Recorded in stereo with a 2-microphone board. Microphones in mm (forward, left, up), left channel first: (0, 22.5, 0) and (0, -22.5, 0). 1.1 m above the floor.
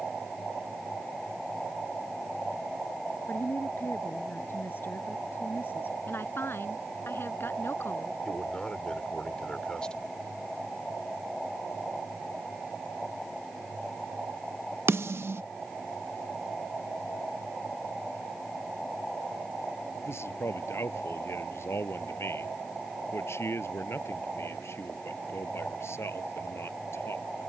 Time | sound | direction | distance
3.3 | a woman speaking | 55° left (ahead or behind) | ?
6.1 | a woman speaking | 65° left (ahead or behind) | ?
8.2 | a man speaking | 15° left (ahead or behind) | ?
14.9 | a snare drum | 70° right (ahead or behind) | ?
20.1 | a man speaking | 75° left (ahead or behind) | ?